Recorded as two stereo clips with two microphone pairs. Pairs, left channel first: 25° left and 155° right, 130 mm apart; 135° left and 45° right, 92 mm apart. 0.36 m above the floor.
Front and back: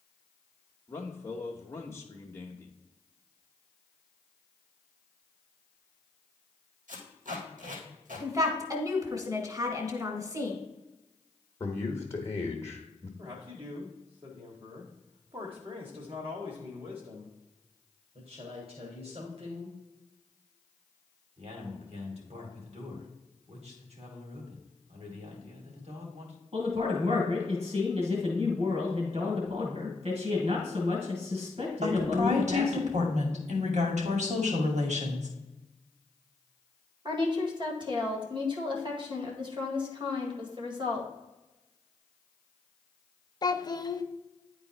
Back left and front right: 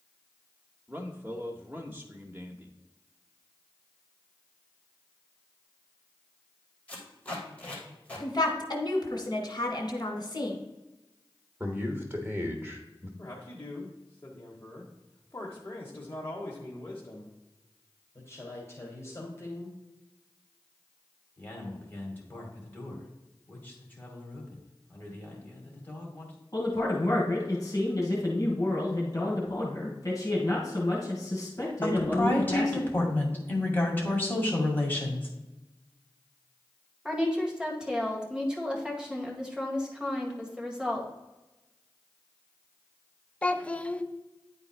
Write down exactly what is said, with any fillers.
Run, fellows, run, screamed Andy. In fact, a new personage had entered on the scene. From youth to age. Perhaps you do, said the Emperor, for experience does not always mean wisdom. But shall I tell you something? The animal began to bark at the door, which the traveler opened, under the idea that the dog wanted... On the part of Margaret, it seemed as if a new world had dawned upon her that she had not so much as suspected of propriety of deportment in regard to our social relations. Our natures dovetailed. Mutual affection of the strongest kind was the result. Betty.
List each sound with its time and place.
0.9 s a man speaking: 5° right, 0.8 m
6.9 s tape being pulled: 145° right, 3 m
8.2 s a woman speaking: 150° left, 1.5 m
11.6 s a man speaking: straight ahead, 1.1 m
13.2 s a man speaking: 170° right, 1.3 m
18.1 s a woman speaking: 170° right, 2 m
21.4 s a man speaking: 160° right, 2.5 m
26.5 s a man speaking: straight behind, 2.5 m
31.8 s a woman speaking: 155° right, 2 m
37.0 s a woman speaking: 120° right, 1.8 m
43.4 s a child speaking: 65° left, 0.5 m